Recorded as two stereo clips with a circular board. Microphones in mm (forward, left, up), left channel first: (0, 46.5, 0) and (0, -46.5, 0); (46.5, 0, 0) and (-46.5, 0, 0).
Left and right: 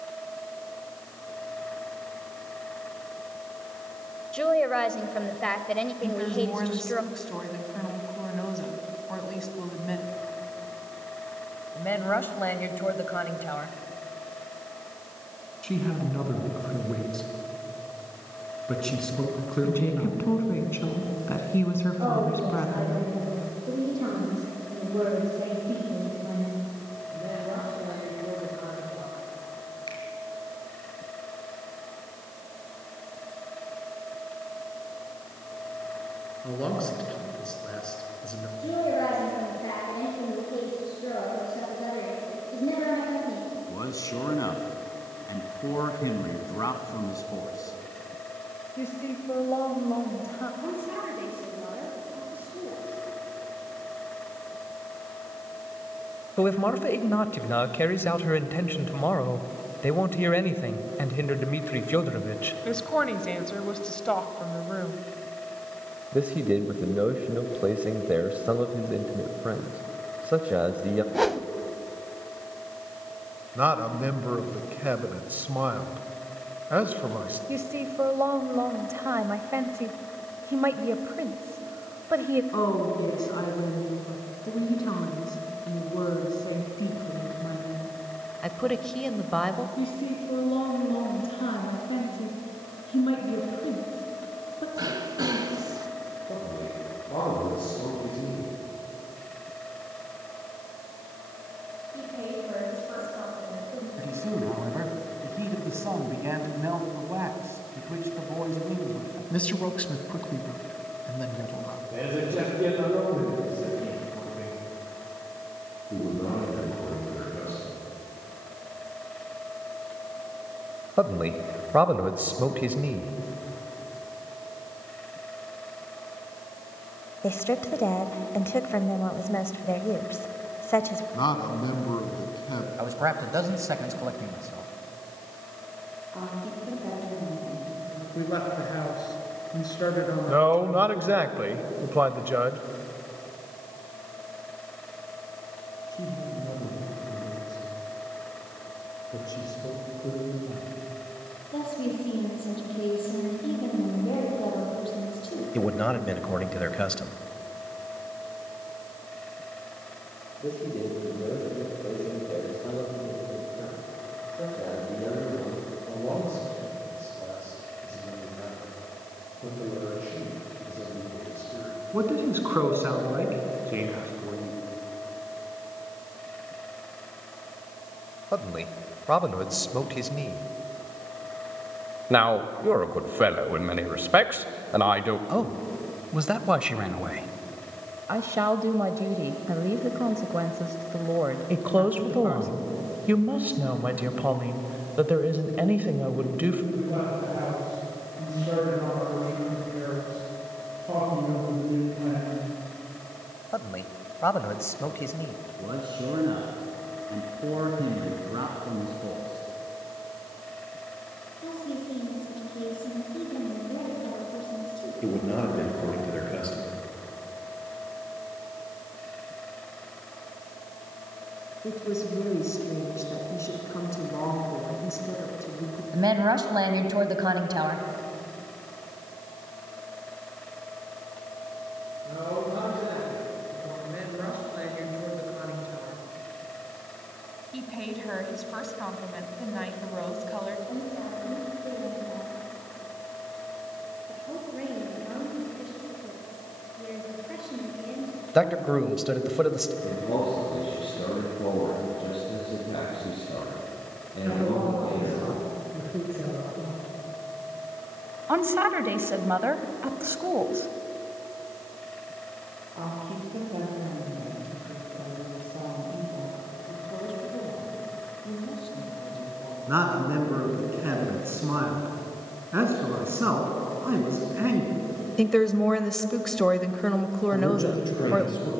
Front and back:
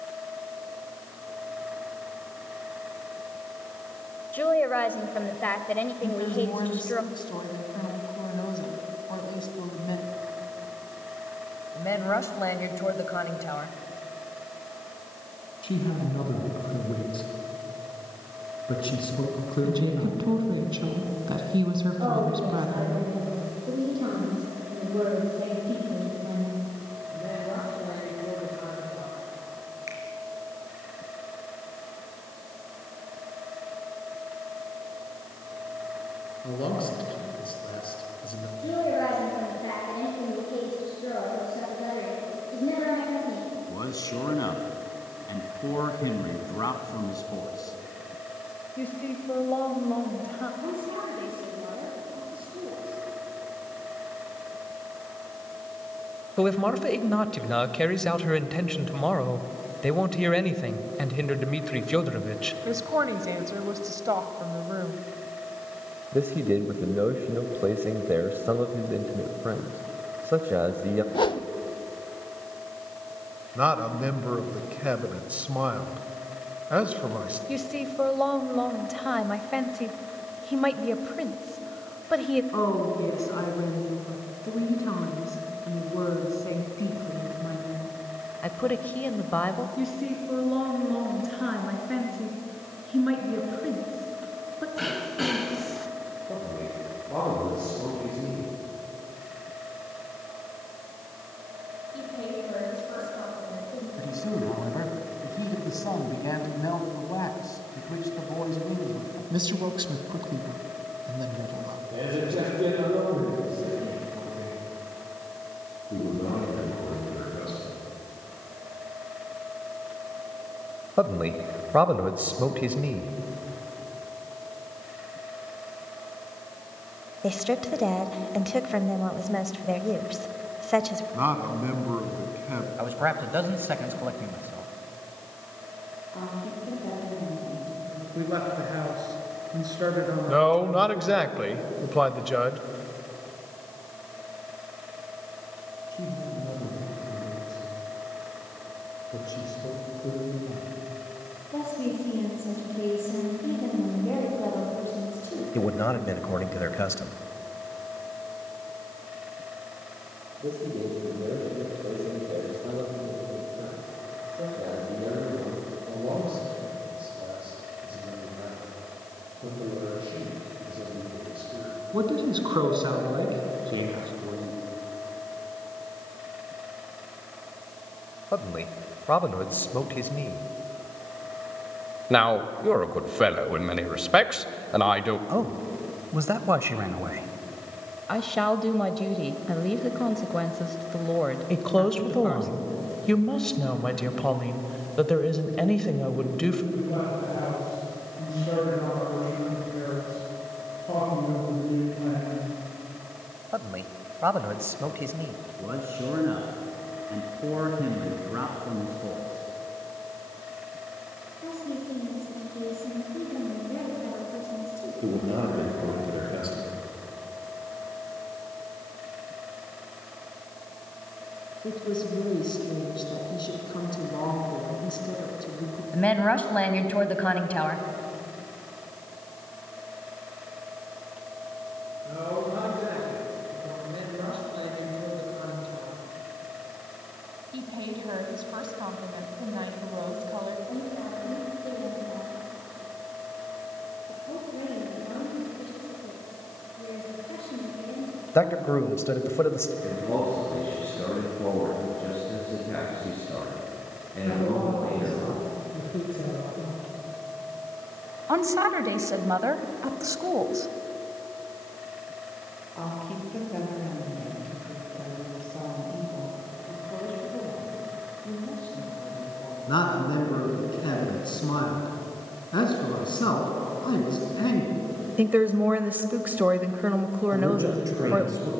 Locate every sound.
4.3 s a woman speaking: 25° left, 1.0 m
6.0 s a woman speaking: 5° left, 2 m
11.8 s a woman speaking: 35° left, 1.3 m
15.6 s a man speaking: 5° left, 3.5 m
19.6 s a woman speaking: 150° left, 2.5 m
22.0 s a woman speaking: 140° right, 9 m
27.1 s a woman speaking: 50° right, 6 m
29.9 s a finger snap: 125° left, 4 m
36.4 s a man speaking: 10° left, 4 m
38.6 s a woman speaking: 45° left, 4 m
43.5 s a man speaking: 45° left, 2.0 m
48.8 s a woman speaking: 55° left, 1.7 m
50.6 s a woman speaking: 160° right, 6.5 m
56.4 s a man speaking: 75° left, 1.0 m
62.6 s a woman speaking: 165° left, 1.1 m
66.1 s a man speaking: 145° right, 0.9 m
71.1 s a whoosh: straight ahead, 0.5 m
73.5 s a man speaking: 130° right, 1.2 m
77.5 s a woman speaking: 95° right, 0.9 m
82.5 s a woman speaking: 50° left, 3.5 m
88.4 s a woman speaking: 15° left, 1.0 m
89.8 s a woman speaking: 95° left, 3.5 m
94.8 s throat clearing: 90° right, 1.5 m
96.3 s a man speaking: 80° left, 6.5 m
101.9 s a woman speaking: 25° right, 10 m
104.0 s a man speaking: 35° right, 2.5 m
109.3 s a man speaking: 165° left, 1.6 m
111.9 s a man speaking: 160° right, 9.5 m
115.9 s a man speaking: 20° left, 8 m
121.0 s a man speaking: 135° right, 0.9 m
127.2 s a woman speaking: 95° left, 1.0 m
131.1 s a man speaking: 115° left, 2 m
132.8 s a man speaking: 120° right, 1.4 m
136.1 s a woman speaking: 20° right, 6.5 m
138.2 s a man speaking: 135° left, 3.5 m
140.3 s a man speaking: 95° right, 1.0 m
145.9 s a man speaking: 45° left, 5.5 m
151.5 s a woman speaking: 65° left, 7.5 m
155.5 s a man speaking: 20° left, 1.0 m
160.4 s a man speaking: 165° left, 8 m
165.9 s a man speaking: 165° right, 8 m
171.9 s a man speaking: 155° right, 3 m
178.3 s a man speaking: 5° left, 0.9 m
182.1 s a man speaking: 105° right, 0.9 m
185.3 s a man speaking: 160° right, 1.0 m
188.1 s a woman speaking: 85° right, 1.0 m
191.5 s a woman speaking: 70° right, 1.5 m
196.7 s a man speaking: 40° right, 8 m
203.5 s a man speaking: 135° left, 1.1 m
205.4 s a man speaking: 120° right, 2.5 m
211.4 s a woman speaking: 60° left, 4.5 m
215.0 s a man speaking: 170° left, 5.5 m
221.6 s a woman speaking: 35° left, 3 m
225.9 s a woman speaking: 70° right, 1.6 m
232.1 s a man speaking: 115° right, 6 m
233.8 s a woman speaking: 160° right, 5.5 m
237.5 s a woman speaking: straight behind, 2.5 m
240.7 s a woman speaking: 35° left, 9.5 m
244.1 s a woman speaking: 5° right, 6.5 m
248.3 s a man speaking: 5° right, 1.3 m
249.8 s a man speaking: 70° left, 4.5 m
254.2 s a man speaking: 25° right, 4.5 m
258.3 s a woman speaking: 145° right, 1.2 m
262.8 s a woman speaking: 80° right, 7.5 m
266.7 s a woman speaking: 75° left, 8 m
269.7 s a man speaking: 25° right, 3.5 m
275.2 s a woman speaking: 165° left, 1.0 m
277.3 s a man speaking: 130° left, 5.5 m